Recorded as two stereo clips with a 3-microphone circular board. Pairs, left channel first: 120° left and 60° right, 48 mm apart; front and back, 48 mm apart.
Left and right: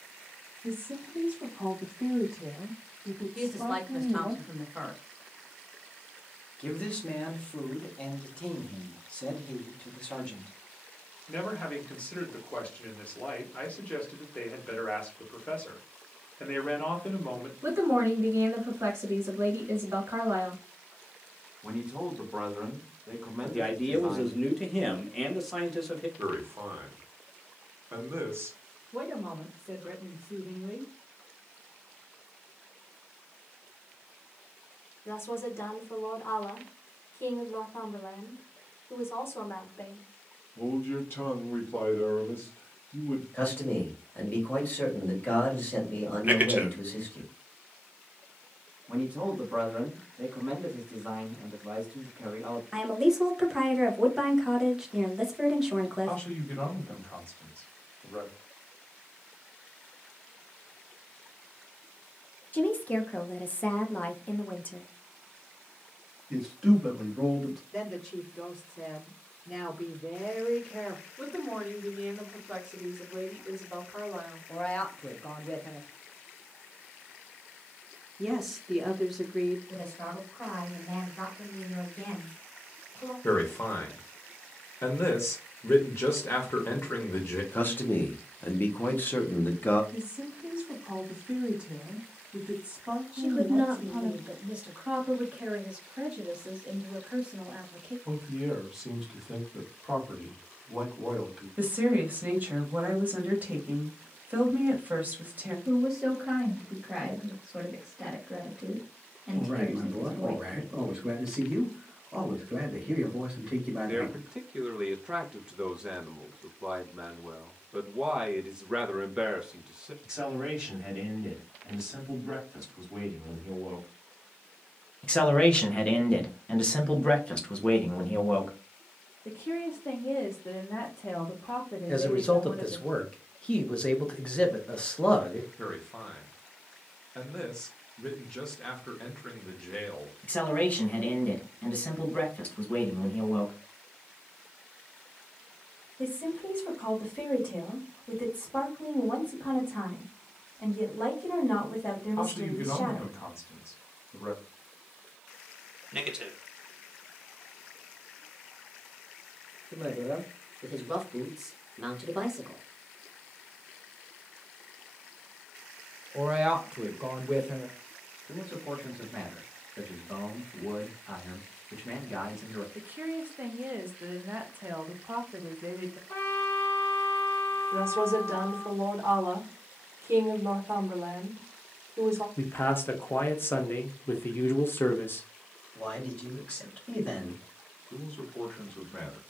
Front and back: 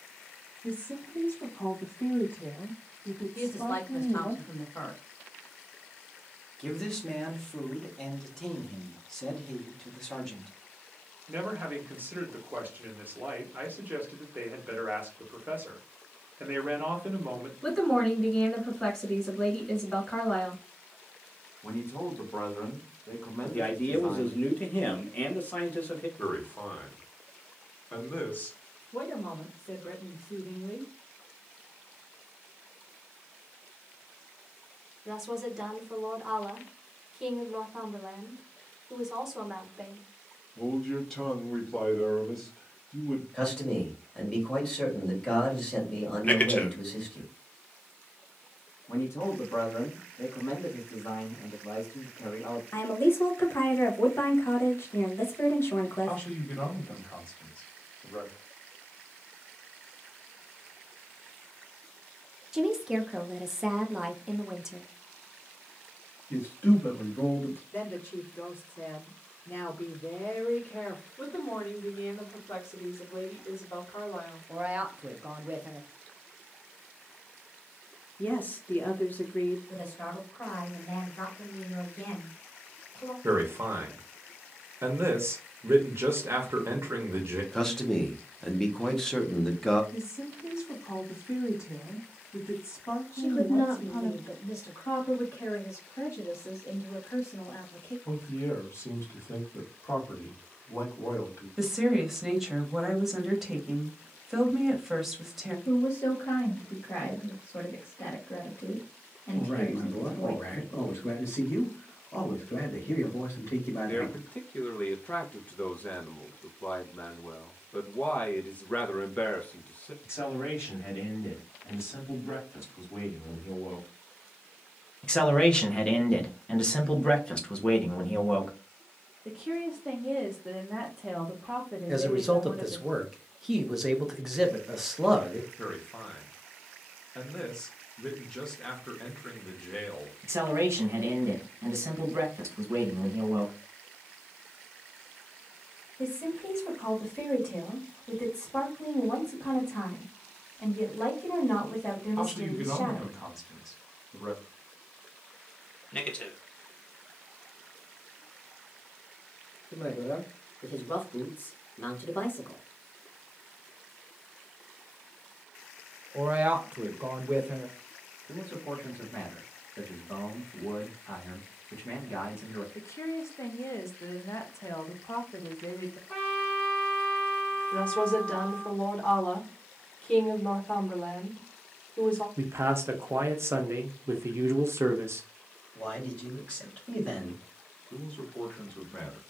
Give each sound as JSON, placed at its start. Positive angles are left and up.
{"t": 0.6, "sound": "a woman speaking", "azimuth_deg": -55, "distance_m": 0.8}
{"t": 3.4, "sound": "a woman speaking", "azimuth_deg": 30, "distance_m": 1.2}
{"t": 6.6, "sound": "a man speaking", "azimuth_deg": 75, "distance_m": 1.0}
{"t": 11.3, "sound": "a man speaking", "azimuth_deg": 170, "distance_m": 1.0}
{"t": 17.6, "sound": "a woman speaking", "azimuth_deg": -75, "distance_m": 1.3}
{"t": 21.6, "sound": "a man speaking", "azimuth_deg": 10, "distance_m": 0.9}
{"t": 23.4, "sound": "a man speaking", "azimuth_deg": 35, "distance_m": 1.0}
{"t": 26.2, "sound": "a man speaking", "azimuth_deg": -45, "distance_m": 1.1}
{"t": 28.9, "sound": "a man speaking", "azimuth_deg": 5, "distance_m": 1.3}
{"t": 35.0, "sound": "a woman speaking", "azimuth_deg": 100, "distance_m": 0.9}
{"t": 40.5, "sound": "a man speaking", "azimuth_deg": 80, "distance_m": 1.5}
{"t": 43.3, "sound": "a man speaking", "azimuth_deg": 70, "distance_m": 1.8}
{"t": 46.2, "sound": "a man speaking", "azimuth_deg": -35, "distance_m": 0.6}
{"t": 48.9, "sound": "a man speaking", "azimuth_deg": 15, "distance_m": 1.8}
{"t": 52.7, "sound": "a woman speaking", "azimuth_deg": 25, "distance_m": 0.9}
{"t": 56.1, "sound": "a man speaking", "azimuth_deg": 60, "distance_m": 1.6}
{"t": 62.5, "sound": "a woman speaking", "azimuth_deg": 110, "distance_m": 0.6}
{"t": 66.3, "sound": "a man speaking", "azimuth_deg": 35, "distance_m": 1.4}
{"t": 67.7, "sound": "a woman speaking", "azimuth_deg": 50, "distance_m": 1.7}
{"t": 71.2, "sound": "a woman speaking", "azimuth_deg": 35, "distance_m": 1.9}
{"t": 74.5, "sound": "a woman speaking", "azimuth_deg": 155, "distance_m": 0.6}
{"t": 78.2, "sound": "a woman speaking", "azimuth_deg": 30, "distance_m": 0.8}
{"t": 79.7, "sound": "a woman speaking", "azimuth_deg": 55, "distance_m": 1.9}
{"t": 83.2, "sound": "a man speaking", "azimuth_deg": 150, "distance_m": 0.7}
{"t": 87.5, "sound": "a man speaking", "azimuth_deg": 80, "distance_m": 0.7}
{"t": 89.9, "sound": "a woman speaking", "azimuth_deg": 10, "distance_m": 1.6}
{"t": 93.1, "sound": "a woman speaking", "azimuth_deg": 10, "distance_m": 1.7}
{"t": 98.0, "sound": "a man speaking", "azimuth_deg": 30, "distance_m": 1.5}
{"t": 101.6, "sound": "a woman speaking", "azimuth_deg": -95, "distance_m": 1.1}
{"t": 105.7, "sound": "a woman speaking", "azimuth_deg": 25, "distance_m": 1.1}
{"t": 109.3, "sound": "a man speaking", "azimuth_deg": 10, "distance_m": 1.5}
{"t": 113.9, "sound": "a man speaking", "azimuth_deg": 0, "distance_m": 0.7}
{"t": 120.0, "sound": "a man speaking", "azimuth_deg": 30, "distance_m": 2.0}
{"t": 125.0, "sound": "a man speaking", "azimuth_deg": 65, "distance_m": 0.7}
{"t": 129.2, "sound": "a woman speaking", "azimuth_deg": 100, "distance_m": 0.6}
{"t": 131.9, "sound": "a man speaking", "azimuth_deg": 110, "distance_m": 0.6}
{"t": 135.6, "sound": "a man speaking", "azimuth_deg": 65, "distance_m": 0.8}
{"t": 140.2, "sound": "a man speaking", "azimuth_deg": 180, "distance_m": 1.1}
{"t": 146.0, "sound": "a woman speaking", "azimuth_deg": 70, "distance_m": 1.7}
{"t": 152.2, "sound": "a man speaking", "azimuth_deg": 90, "distance_m": 1.4}
{"t": 155.9, "sound": "a man speaking", "azimuth_deg": -10, "distance_m": 0.6}
{"t": 159.7, "sound": "a woman speaking", "azimuth_deg": 20, "distance_m": 1.0}
{"t": 166.1, "sound": "a woman speaking", "azimuth_deg": -125, "distance_m": 0.7}
{"t": 168.3, "sound": "a man speaking", "azimuth_deg": 15, "distance_m": 1.0}
{"t": 172.8, "sound": "a woman speaking", "azimuth_deg": -10, "distance_m": 0.7}
{"t": 176.1, "sound": "a trumpet", "azimuth_deg": 80, "distance_m": 1.7}
{"t": 177.7, "sound": "a woman speaking", "azimuth_deg": -60, "distance_m": 1.1}
{"t": 182.4, "sound": "a man speaking", "azimuth_deg": 160, "distance_m": 0.7}
{"t": 185.8, "sound": "a man speaking", "azimuth_deg": 60, "distance_m": 1.7}
{"t": 187.9, "sound": "a man speaking", "azimuth_deg": 60, "distance_m": 1.3}